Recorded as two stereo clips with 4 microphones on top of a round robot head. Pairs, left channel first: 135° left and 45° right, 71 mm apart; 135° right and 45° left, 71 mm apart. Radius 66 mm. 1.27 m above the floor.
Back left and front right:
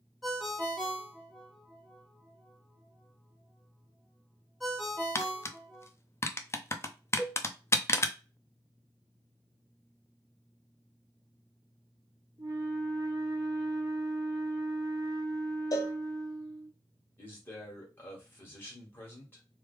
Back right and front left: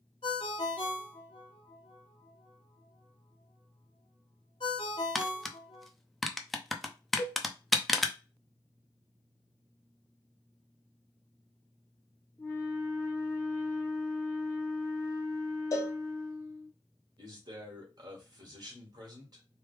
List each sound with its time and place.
0.2 s a ringtone: 140° right, 0.7 m
5.2 s tapping: 135° left, 0.6 m
7.2 s a cowbell: 120° right, 1.5 m
12.4 s a flute: 80° right, 0.9 m
15.7 s a cowbell: 175° left, 0.5 m
17.2 s a man speaking: 70° left, 1.6 m